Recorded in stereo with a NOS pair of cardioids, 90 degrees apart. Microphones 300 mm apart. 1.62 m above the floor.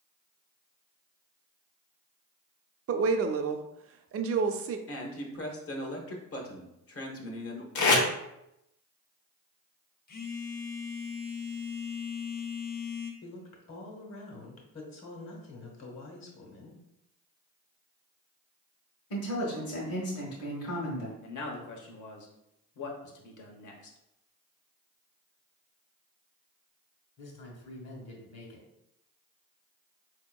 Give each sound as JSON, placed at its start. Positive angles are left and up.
{"t": 2.9, "sound": "a woman speaking", "azimuth_deg": -45, "distance_m": 0.5}
{"t": 4.9, "sound": "a man speaking", "azimuth_deg": 45, "distance_m": 1.0}
{"t": 7.8, "sound": "tape being pulled", "azimuth_deg": 65, "distance_m": 1.1}
{"t": 10.1, "sound": "a phone buzzing", "azimuth_deg": 30, "distance_m": 0.7}
{"t": 13.2, "sound": "a woman speaking", "azimuth_deg": 55, "distance_m": 1.5}
{"t": 19.1, "sound": "a man speaking", "azimuth_deg": 50, "distance_m": 1.2}
{"t": 21.2, "sound": "a man speaking", "azimuth_deg": 65, "distance_m": 1.0}
{"t": 27.2, "sound": "a man speaking", "azimuth_deg": 55, "distance_m": 1.4}